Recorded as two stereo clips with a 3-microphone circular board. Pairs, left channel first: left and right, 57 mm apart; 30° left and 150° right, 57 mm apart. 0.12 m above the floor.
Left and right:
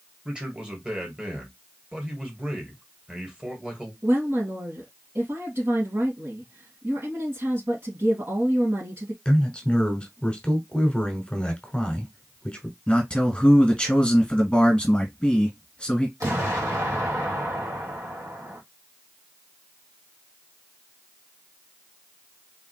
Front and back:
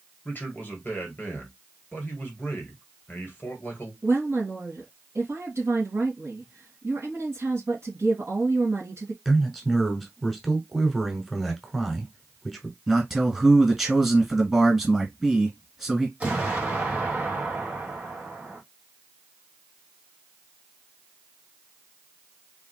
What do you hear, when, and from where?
0.2 s a man speaking: 20° right, 2.0 m
4.0 s a woman speaking: 120° right, 2.5 m
9.2 s a man speaking: 115° left, 1.1 m
12.9 s a man speaking: 130° left, 1.7 m
16.2 s an explosion: 85° right, 2.5 m